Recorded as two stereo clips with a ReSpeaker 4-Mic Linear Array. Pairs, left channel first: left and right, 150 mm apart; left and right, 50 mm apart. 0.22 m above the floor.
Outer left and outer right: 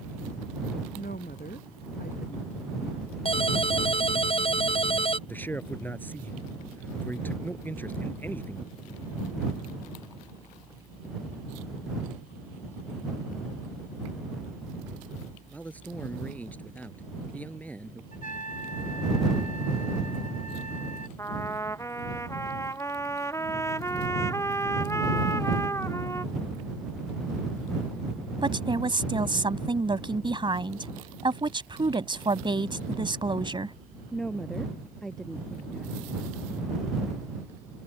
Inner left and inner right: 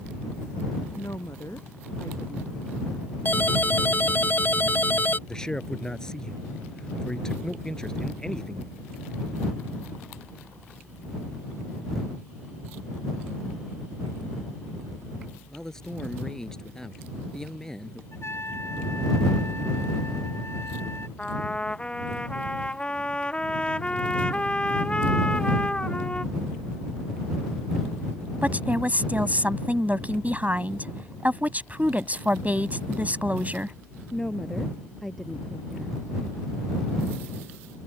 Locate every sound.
0.9 s a woman speaking: 80° left; by 3.1 s 85° left
3.2 s a ringtone: 40° left (ahead or behind)
5.3 s a man speaking: 10° left (ahead or behind)
15.5 s a man speaking: 10° left (ahead or behind)
18.1 s a trumpet: 60° left (ahead or behind)
21.2 s a trumpet: 20° left (ahead or behind)
28.4 s a woman speaking: 35° right (ahead or behind)
34.1 s a woman speaking: 5° left (ahead or behind)